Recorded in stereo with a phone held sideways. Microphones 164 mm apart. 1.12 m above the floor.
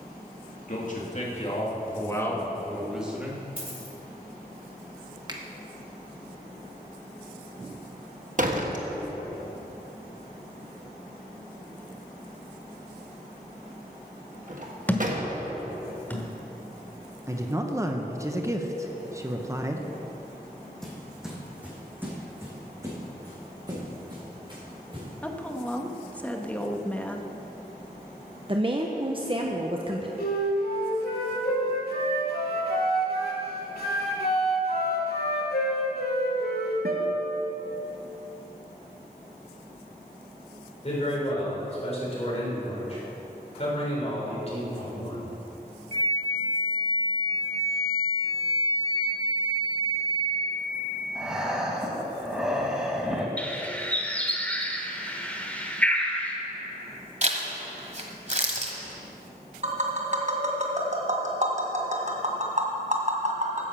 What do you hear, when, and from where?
0.7 s a man speaking: 55° left (ahead or behind), 2.5 m; by 3.4 s 15° right (ahead or behind), 2.5 m
3.6 s a dropped coin: 60° left (ahead or behind), 2 m
5.3 s a finger snap: 25° right (ahead or behind), 1.2 m
8.4 s a door slam: 50° right (ahead or behind), 1.3 m
14.9 s a thud: 10° left (ahead or behind), 1.3 m
17.3 s a woman speaking: 20° right (ahead or behind), 0.8 m
20.8 s footsteps: 5° left (ahead or behind), 2.5 m; by 25.1 s 30° right (ahead or behind), 5.5 m
25.2 s a woman speaking: 10° left (ahead or behind), 1.0 m
28.5 s a woman speaking: 30° right (ahead or behind), 0.8 m
30.2 s a flute: 70° left (ahead or behind), 2.0 m
36.9 s a guitar: 65° right (ahead or behind), 1.4 m
40.8 s a man speaking: 40° left (ahead or behind), 4 m
45.9 s a flute: 40° right (ahead or behind), 1.7 m
51.1 s breathing: 5° right (ahead or behind), 1.9 m
53.4 s a bird: 10° left (ahead or behind), 1.2 m
57.2 s a zipper: 45° right (ahead or behind), 1.4 m
59.6 s tapping: 50° right (ahead or behind), 1.8 m